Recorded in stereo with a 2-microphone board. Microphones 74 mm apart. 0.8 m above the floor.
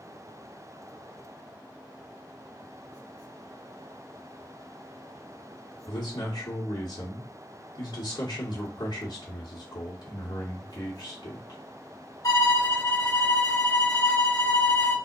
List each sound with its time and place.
5.9 s a man speaking: 75° left (ahead or behind), 1.8 m
12.2 s a violin: 60° left (ahead or behind), 3 m